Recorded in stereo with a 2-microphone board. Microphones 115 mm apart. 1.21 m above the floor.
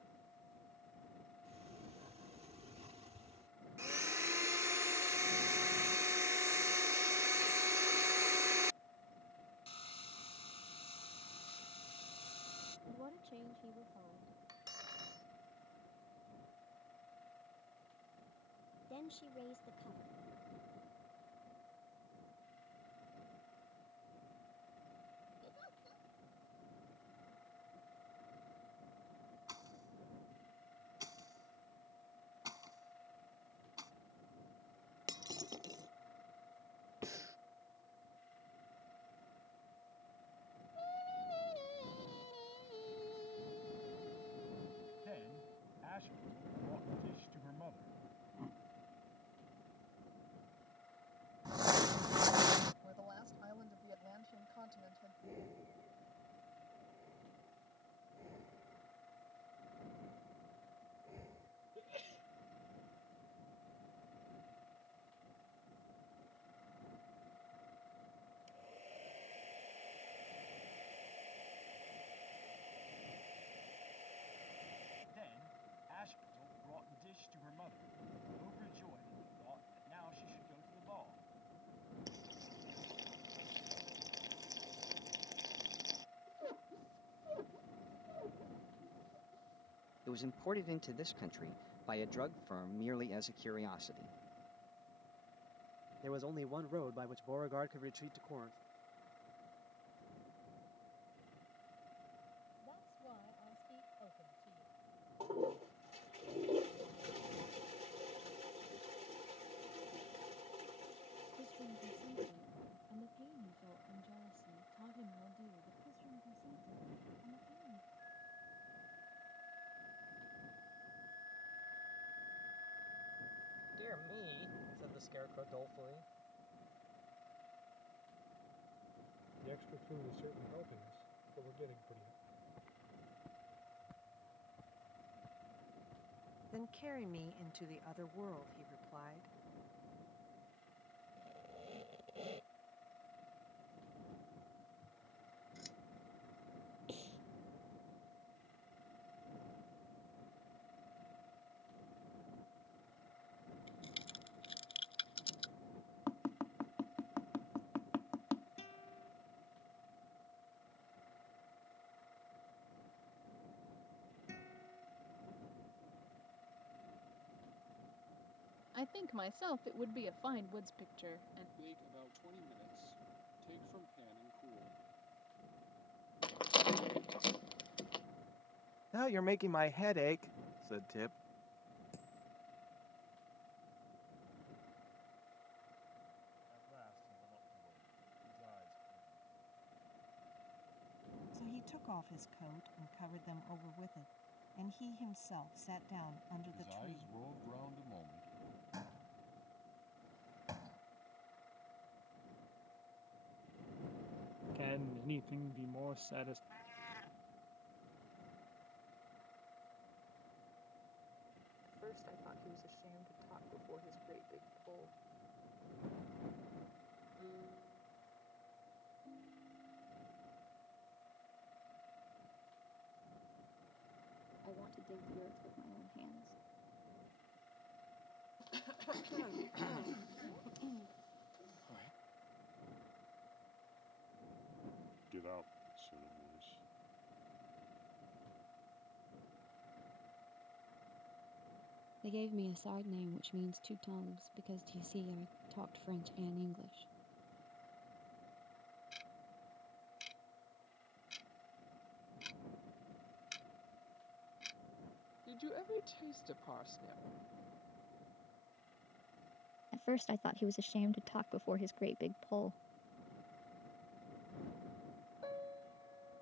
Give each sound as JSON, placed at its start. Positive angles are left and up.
{"t": 1.4, "sound": "a sliding door", "side_deg": -60}
{"t": 3.8, "sound": "a blender", "side_deg": -25}
{"t": 9.7, "sound": "sawing", "side_deg": 55}
{"t": 12.9, "sound": "a woman speaking", "side_deg": -70}
{"t": 14.5, "sound": "cutlery clinking", "side_deg": -35}
{"t": 18.9, "sound": "a woman speaking", "side_deg": 50}
{"t": 25.4, "sound": "a giggle", "side_deg": 50}
{"t": 29.5, "sound": "a pop", "side_deg": -30}
{"t": 35.1, "sound": "breaking glass", "side_deg": -35}
{"t": 37.0, "sound": "breathing", "side_deg": -25}
{"t": 40.8, "sound": "singing", "side_deg": 65}
{"t": 45.0, "sound": "a man speaking", "side_deg": -15}
{"t": 48.3, "sound": "a whoosh", "side_deg": -15}
{"t": 51.5, "sound": "crumpling", "side_deg": -35}
{"t": 52.8, "sound": "a woman speaking", "side_deg": -35}
{"t": 55.2, "sound": "breathing", "side_deg": -30}
{"t": 61.8, "sound": "a sneeze", "side_deg": -90}
{"t": 68.5, "sound": "a hair dryer", "side_deg": -75}
{"t": 75.2, "sound": "a man speaking", "side_deg": -15}
{"t": 82.1, "sound": "frying", "side_deg": -30}
{"t": 86.3, "sound": "a squeak", "side_deg": -45}
{"t": 90.1, "sound": "a man speaking", "side_deg": 35}
{"t": 96.0, "sound": "a man speaking", "side_deg": -35}
{"t": 102.6, "sound": "a woman speaking", "side_deg": 60}
{"t": 105.2, "sound": "a toilet flushing", "side_deg": -75}
{"t": 111.3, "sound": "a woman speaking", "side_deg": -50}
{"t": 115.8, "sound": "a woman speaking", "side_deg": -85}
{"t": 118.0, "sound": "a flute", "side_deg": -35}
{"t": 123.8, "sound": "a man speaking", "side_deg": -40}
{"t": 129.4, "sound": "a man speaking", "side_deg": -80}
{"t": 132.2, "sound": "footsteps", "side_deg": -15}
{"t": 136.5, "sound": "a woman speaking", "side_deg": -15}
{"t": 141.2, "sound": "a squeak", "side_deg": -65}
{"t": 144.8, "sound": "scissors", "side_deg": 0}
{"t": 146.9, "sound": "breathing", "side_deg": -70}
{"t": 153.7, "sound": "a crack", "side_deg": 55}
{"t": 156.1, "sound": "tapping", "side_deg": 20}
{"t": 158.6, "sound": "a guitar", "side_deg": 60}
{"t": 164.3, "sound": "a guitar", "side_deg": -25}
{"t": 168.7, "sound": "a woman speaking", "side_deg": -45}
{"t": 171.6, "sound": "a man speaking", "side_deg": -55}
{"t": 176.2, "sound": "a rattle", "side_deg": 45}
{"t": 178.9, "sound": "a man speaking", "side_deg": 25}
{"t": 181.9, "sound": "a dropped coin", "side_deg": 20}
{"t": 186.5, "sound": "a man speaking", "side_deg": -10}
{"t": 191.3, "sound": "a woman speaking", "side_deg": 80}
{"t": 196.5, "sound": "a man speaking", "side_deg": 70}
{"t": 198.7, "sound": "a door slam", "side_deg": -30}
{"t": 204.6, "sound": "a woman speaking", "side_deg": -55}
{"t": 206.5, "sound": "a cat meowing", "side_deg": 20}
{"t": 211.6, "sound": "a woman speaking", "side_deg": -30}
{"t": 217.2, "sound": "a piano", "side_deg": -40}
{"t": 219.1, "sound": "a ringtone", "side_deg": -35}
{"t": 224.4, "sound": "a woman speaking", "side_deg": 55}
{"t": 228.4, "sound": "throat clearing", "side_deg": 40}
{"t": 235.1, "sound": "a man speaking", "side_deg": -70}
{"t": 242.0, "sound": "a woman speaking", "side_deg": -50}
{"t": 248.9, "sound": "ticking", "side_deg": 0}
{"t": 255.3, "sound": "a woman speaking", "side_deg": 45}
{"t": 259.7, "sound": "a woman speaking", "side_deg": 75}
{"t": 265.2, "sound": "a piano", "side_deg": -40}